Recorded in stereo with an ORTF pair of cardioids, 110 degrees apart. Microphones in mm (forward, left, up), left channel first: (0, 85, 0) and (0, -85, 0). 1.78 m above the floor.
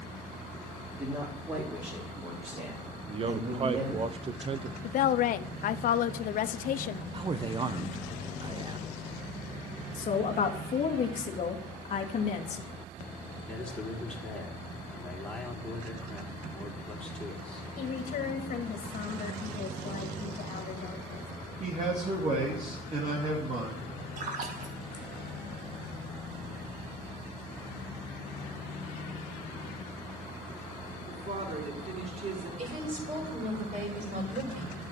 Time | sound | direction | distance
1.0 | a man speaking | 20° right | 4 m
3.1 | a man speaking | 35° right | 0.9 m
4.8 | a woman speaking | 55° left | 0.7 m
7.1 | a man speaking | 30° right | 1.1 m
9.9 | a woman speaking | 40° left | 2 m
13.5 | a man speaking | 5° left | 3.5 m
17.8 | a woman speaking | 50° left | 2.5 m
21.6 | a man speaking | 45° right | 2.5 m
24.2 | a splash | 50° right | 1.8 m
31.1 | a woman speaking | 40° right | 6.5 m
32.6 | a woman speaking | 50° right | 6.5 m